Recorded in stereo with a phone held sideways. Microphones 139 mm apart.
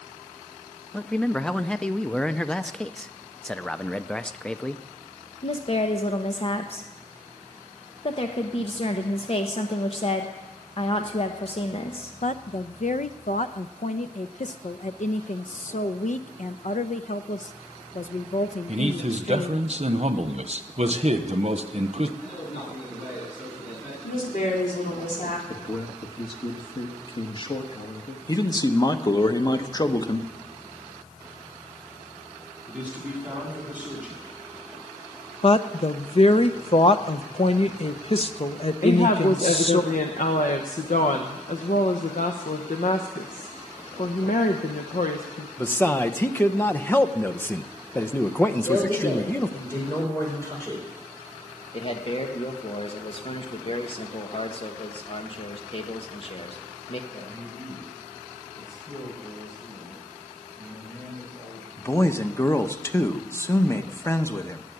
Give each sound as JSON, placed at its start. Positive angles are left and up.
{"t": 0.9, "sound": "a man speaking", "side_deg": 5, "distance_m": 0.6}
{"t": 5.4, "sound": "a woman speaking", "side_deg": 45, "distance_m": 1.0}
{"t": 12.2, "sound": "a woman speaking", "side_deg": 60, "distance_m": 0.5}
{"t": 18.7, "sound": "a man speaking", "side_deg": -50, "distance_m": 1.0}
{"t": 22.2, "sound": "a man speaking", "side_deg": 60, "distance_m": 8.5}
{"t": 24.0, "sound": "a woman speaking", "side_deg": 85, "distance_m": 3.5}
{"t": 25.5, "sound": "a man speaking", "side_deg": 35, "distance_m": 1.4}
{"t": 28.3, "sound": "a man speaking", "side_deg": 30, "distance_m": 1.0}
{"t": 32.7, "sound": "a man speaking", "side_deg": -10, "distance_m": 7.5}
{"t": 35.4, "sound": "a woman speaking", "side_deg": 45, "distance_m": 0.8}
{"t": 38.8, "sound": "a woman speaking", "side_deg": 70, "distance_m": 1.0}
{"t": 45.6, "sound": "a man speaking", "side_deg": 15, "distance_m": 0.7}
{"t": 48.5, "sound": "a man speaking", "side_deg": 20, "distance_m": 5.5}
{"t": 51.7, "sound": "a man speaking", "side_deg": 40, "distance_m": 1.7}
{"t": 57.1, "sound": "a man speaking", "side_deg": 20, "distance_m": 7.5}
{"t": 61.8, "sound": "a man speaking", "side_deg": 20, "distance_m": 0.8}